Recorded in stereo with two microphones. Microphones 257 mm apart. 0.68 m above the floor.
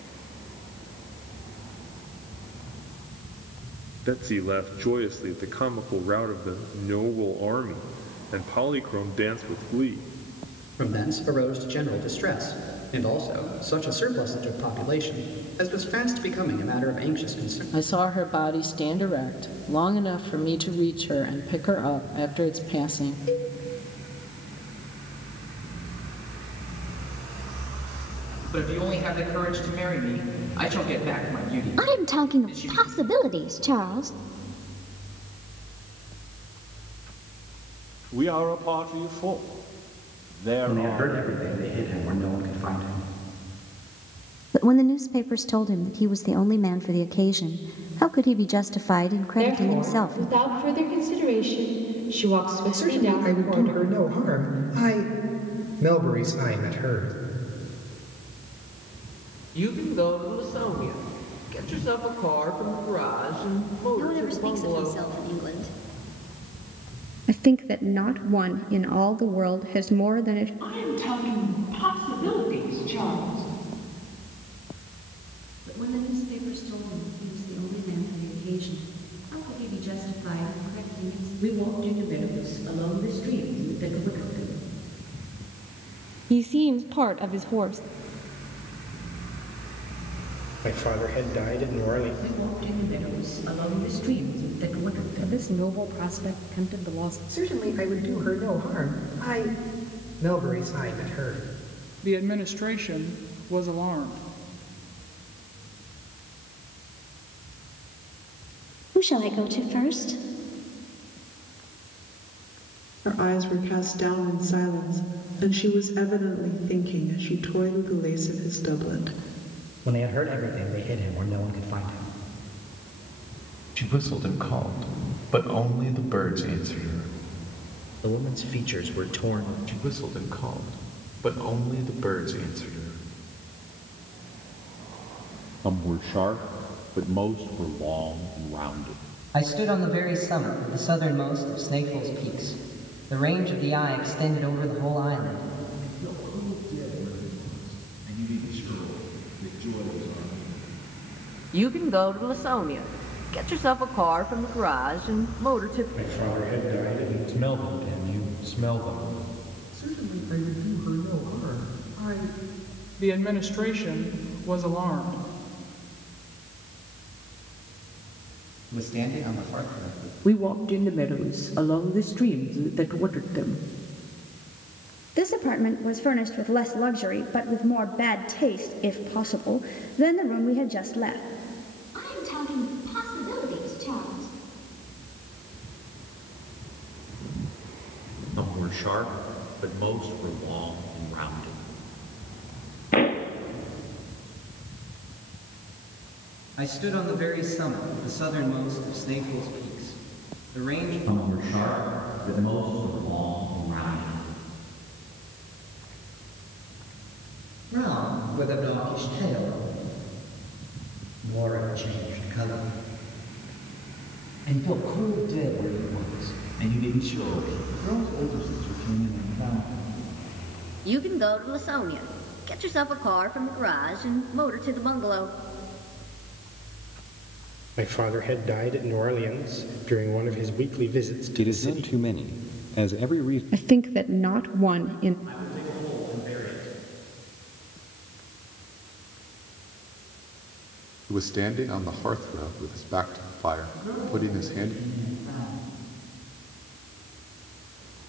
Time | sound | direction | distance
4.1 | a man speaking | 45° right (ahead or behind) | 0.8 m
10.8 | a man speaking | 55° left (ahead or behind) | 2 m
17.7 | a woman speaking | 20° left (ahead or behind) | 0.9 m
23.3 | a cowbell | 55° left (ahead or behind) | 1.7 m
28.5 | a man speaking | 5° left (ahead or behind) | 7 m
31.8 | a woman speaking | 15° right (ahead or behind) | 0.6 m
38.1 | a man speaking | 15° right (ahead or behind) | 0.9 m
40.7 | a man speaking | 5° right (ahead or behind) | 7 m
44.5 | a woman speaking | 15° left (ahead or behind) | 0.5 m
49.4 | a woman speaking | 30° right (ahead or behind) | 2.5 m
52.7 | a man speaking | 40° right (ahead or behind) | 3 m
59.5 | a woman speaking | 35° left (ahead or behind) | 2 m
64.0 | a woman speaking | 60° left (ahead or behind) | 1.3 m
67.3 | a woman speaking | 35° right (ahead or behind) | 0.5 m
70.6 | a woman speaking | 5° left (ahead or behind) | 7.5 m
75.7 | a woman speaking | 60° right (ahead or behind) | 7.5 m
81.4 | a woman speaking | 40° right (ahead or behind) | 8 m
86.3 | a woman speaking | 25° right (ahead or behind) | 0.5 m
90.6 | a man speaking | 35° left (ahead or behind) | 2.5 m
92.2 | a woman speaking | 60° right (ahead or behind) | 4.5 m
95.2 | a woman speaking | 35° right (ahead or behind) | 1.3 m
97.3 | a man speaking | 5° right (ahead or behind) | 3 m
102.0 | a woman speaking | 40° right (ahead or behind) | 1.1 m
109.0 | a woman speaking | 30° left (ahead or behind) | 1.5 m
113.0 | a woman speaking | 50° left (ahead or behind) | 2 m
119.8 | a man speaking | 35° right (ahead or behind) | 2.5 m
123.8 | a man speaking | 5° left (ahead or behind) | 2.5 m
128.0 | a man speaking | 50° left (ahead or behind) | 1.8 m
129.7 | a man speaking | 5° left (ahead or behind) | 2.5 m
135.6 | a man speaking | 20° right (ahead or behind) | 0.9 m
139.3 | a man speaking | 20° right (ahead or behind) | 4 m
145.8 | a man speaking | 60° right (ahead or behind) | 5.5 m
151.5 | a woman speaking | 5° right (ahead or behind) | 0.9 m
156.0 | a man speaking | 50° right (ahead or behind) | 10 m
157.3 | a man speaking | 25° left (ahead or behind) | 3 m
159.7 | a man speaking | 75° right (ahead or behind) | 2 m
163.0 | a woman speaking | centre (ahead or behind) | 3 m
168.7 | a man speaking | 30° right (ahead or behind) | 5 m
170.2 | a woman speaking | 10° left (ahead or behind) | 1.0 m
175.2 | a woman speaking | 35° left (ahead or behind) | 1.0 m
181.9 | a woman speaking | 15° left (ahead or behind) | 6.5 m
188.4 | a man speaking | 65° right (ahead or behind) | 2.5 m
192.9 | a pop | 35° left (ahead or behind) | 1.0 m
196.6 | a man speaking | 65° right (ahead or behind) | 4.5 m
201.1 | a man speaking | 50° right (ahead or behind) | 5 m
207.7 | a man speaking | 60° right (ahead or behind) | 9 m
214.5 | a man speaking | 25° left (ahead or behind) | 4.5 m
217.7 | a man speaking | 25° right (ahead or behind) | 4.5 m
220.8 | a woman speaking | 45° right (ahead or behind) | 1.1 m
227.8 | a man speaking | 40° right (ahead or behind) | 1.6 m
231.4 | a man speaking | 25° left (ahead or behind) | 0.7 m
233.5 | a woman speaking | 30° right (ahead or behind) | 0.6 m
235.2 | a man speaking | 40° right (ahead or behind) | 8 m
241.1 | a man speaking | 15° right (ahead or behind) | 1.3 m
243.7 | a man speaking | 80° right | 8.5 m